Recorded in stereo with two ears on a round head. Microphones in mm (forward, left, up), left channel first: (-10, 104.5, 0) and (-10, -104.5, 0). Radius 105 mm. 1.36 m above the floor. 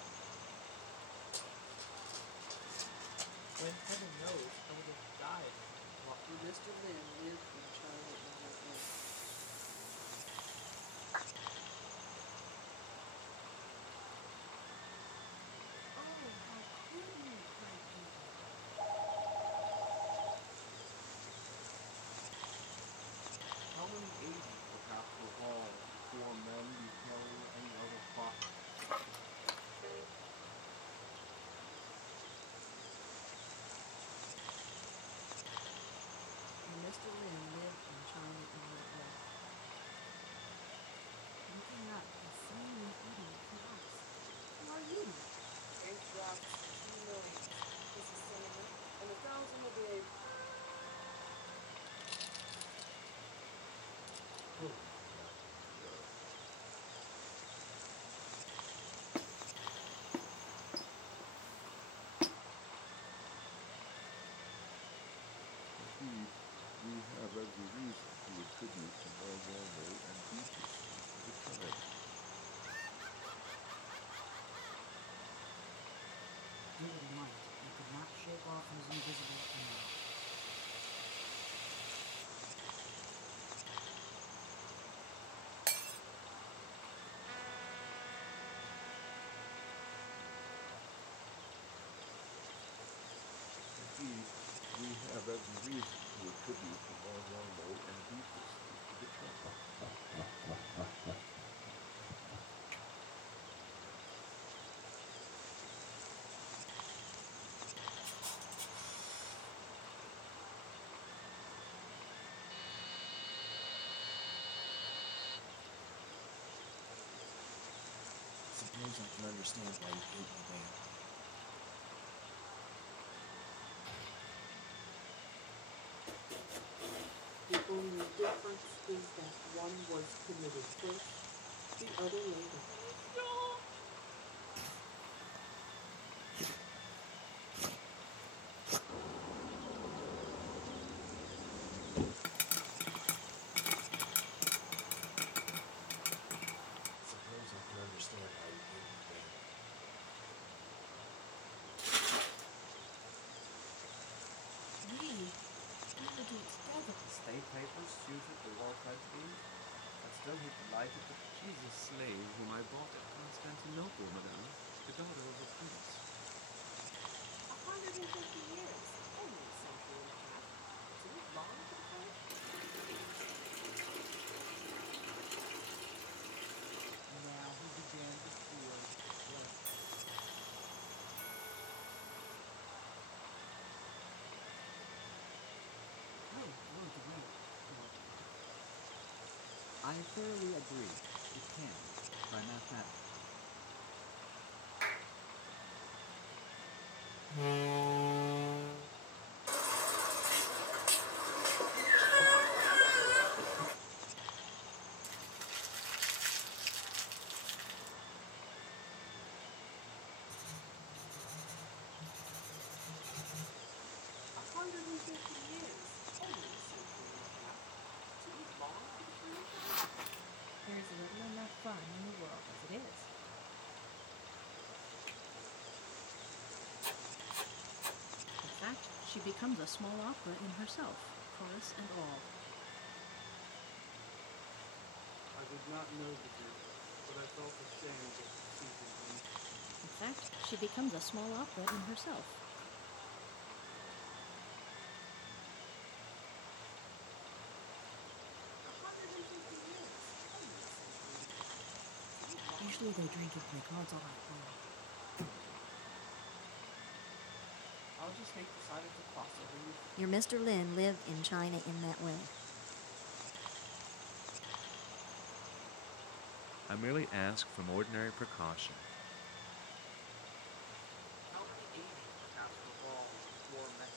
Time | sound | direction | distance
1.3 | running footsteps | 10° right (ahead or behind) | 2.5 m
3.6 | a man speaking | 85° left | 0.9 m
6.2 | a woman speaking | 45° right (ahead or behind) | 2 m
8.7 | a hiss | 35° right (ahead or behind) | 3.5 m
11.1 | a clap | 25° right (ahead or behind) | 5 m
15.9 | a woman speaking | 55° right (ahead or behind) | 1.9 m
18.6 | a phone ringing | 10° right (ahead or behind) | 2.5 m
23.8 | a man speaking | 50° right (ahead or behind) | 1.4 m
28.4 | footsteps | 25° right (ahead or behind) | 2 m
29.8 | a piano | 45° right (ahead or behind) | 0.8 m
36.6 | a woman speaking | 60° left (ahead or behind) | 1.2 m
41.5 | a woman speaking | 65° right (ahead or behind) | 1.8 m
45.8 | a woman speaking | 35° right (ahead or behind) | 5.5 m
50.2 | a trumpet | 65° right (ahead or behind) | 1.5 m
51.9 | a pop | 25° left (ahead or behind) | 0.9 m
54.5 | a man speaking | 20° right (ahead or behind) | 4 m
59.1 | a squeak | 5° right (ahead or behind) | 1.0 m
65.8 | a man speaking | 10° left (ahead or behind) | 0.7 m
72.6 | laughter | 60° right (ahead or behind) | 1.6 m
76.8 | a man speaking | 75° right (ahead or behind) | 1.4 m
78.9 | a hiss | 30° right (ahead or behind) | 3 m
85.7 | breaking glass | 40° right (ahead or behind) | 0.7 m
87.3 | a trumpet | 45° right (ahead or behind) | 0.9 m
93.8 | a man speaking | 5° right (ahead or behind) | 1.9 m
99.4 | laughter | 10° right (ahead or behind) | 4.5 m
102.7 | a finger snap | 25° right (ahead or behind) | 5 m
108.0 | a camera shutter | 25° right (ahead or behind) | 4.5 m
112.5 | a buzzer | 40° right (ahead or behind) | 6 m
118.5 | a man speaking | 20° right (ahead or behind) | 1.7 m
123.8 | an explosion | 25° right (ahead or behind) | 4.5 m
126.1 | chopping | 10° right (ahead or behind) | 5.5 m
127.5 | a woman speaking | 25° right (ahead or behind) | 4 m
132.7 | crying | centre (ahead or behind) | 2.5 m
134.6 | a whoosh | 25° right (ahead or behind) | 0.7 m
138.9 | a door slam | 20° left (ahead or behind) | 1.2 m
142.2 | a pop | 10° left (ahead or behind) | 0.6 m
147.0 | a man speaking | 25° right (ahead or behind) | 5.5 m
151.8 | crumpling | 50° right (ahead or behind) | 1.8 m
154.8 | a woman speaking | 60° left (ahead or behind) | 1.4 m
157.0 | a man speaking | 40° left (ahead or behind) | 2 m
161.3 | a man speaking | 65° right (ahead or behind) | 0.9 m
167.5 | a woman speaking | 35° right (ahead or behind) | 3.5 m
172.3 | a running tap | 25° right (ahead or behind) | 3 m
177.1 | a woman speaking | 55° right (ahead or behind) | 1.0 m
179.7 | a bell | 45° right (ahead or behind) | 3.5 m
186.3 | a man speaking | 70° right (ahead or behind) | 1.3 m
189.8 | a man speaking | 60° left (ahead or behind) | 0.8 m
194.8 | a clap | 45° right (ahead or behind) | 1.2 m
197.3 | a door slam | 30° left (ahead or behind) | 0.5 m
199.5 | a baby crying | 10° right (ahead or behind) | 3 m
205.0 | crumpling | 60° right (ahead or behind) | 2 m
210.3 | writing | 20° right (ahead or behind) | 4.5 m
214.3 | a woman speaking | 35° right (ahead or behind) | 3.5 m
219.3 | a zipper | 5° right (ahead or behind) | 1.1 m
220.7 | a woman speaking | 25° right (ahead or behind) | 1.4 m
225.1 | a finger snap | 15° right (ahead or behind) | 2.5 m
226.8 | writing | 15° right (ahead or behind) | 5 m
228.4 | a woman speaking | 60° left (ahead or behind) | 0.9 m
235.4 | a man speaking | 15° right (ahead or behind) | 2.5 m
239.8 | a woman speaking | 25° left (ahead or behind) | 0.7 m
241.7 | a thud | 10° left (ahead or behind) | 0.7 m
248.7 | a woman speaking | 45° right (ahead or behind) | 3.5 m
252.6 | a woman speaking | 70° right (ahead or behind) | 0.6 m
255.2 | an explosion | 10° right (ahead or behind) | 0.5 m
258.0 | a woman speaking | 5° right (ahead or behind) | 2.5 m
260.0 | a woman speaking | 60° left (ahead or behind) | 0.5 m
266.7 | a man speaking | 55° left (ahead or behind) | 0.5 m
271.3 | a man speaking | 60° right (ahead or behind) | 3.5 m